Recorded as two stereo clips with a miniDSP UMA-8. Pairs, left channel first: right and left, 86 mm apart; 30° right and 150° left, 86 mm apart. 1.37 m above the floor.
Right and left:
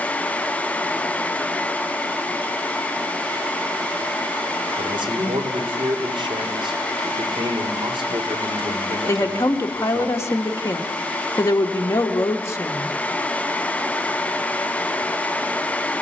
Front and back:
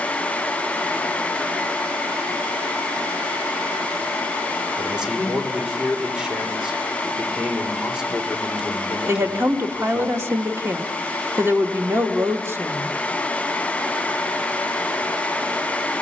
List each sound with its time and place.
4.8 s a man speaking: 65° left, 4 m
9.1 s a woman speaking: 150° right, 2.5 m